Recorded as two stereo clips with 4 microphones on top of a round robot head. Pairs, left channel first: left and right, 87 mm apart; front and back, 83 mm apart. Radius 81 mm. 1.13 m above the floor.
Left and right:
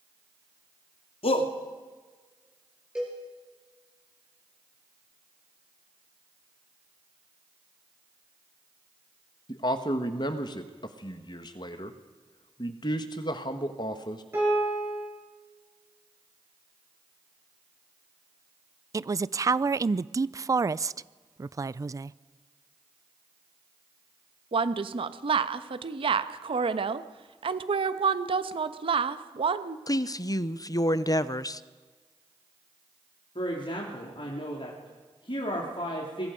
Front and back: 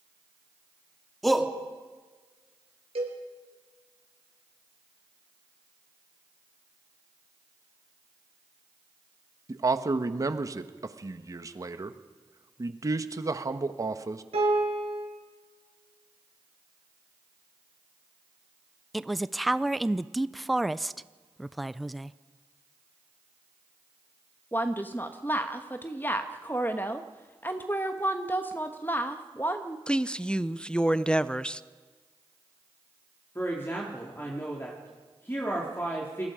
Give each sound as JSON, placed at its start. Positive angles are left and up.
{"t": 1.2, "sound": "a shout", "azimuth_deg": 90, "distance_m": 2.5}
{"t": 3.0, "sound": "a cowbell", "azimuth_deg": -170, "distance_m": 5.0}
{"t": 9.5, "sound": "a man speaking", "azimuth_deg": 135, "distance_m": 1.4}
{"t": 14.3, "sound": "a piano", "azimuth_deg": -160, "distance_m": 6.0}
{"t": 18.9, "sound": "a man speaking", "azimuth_deg": -90, "distance_m": 0.5}
{"t": 24.5, "sound": "a woman speaking", "azimuth_deg": -70, "distance_m": 1.1}
{"t": 29.9, "sound": "a woman speaking", "azimuth_deg": 75, "distance_m": 0.8}
{"t": 33.4, "sound": "a man speaking", "azimuth_deg": 65, "distance_m": 3.0}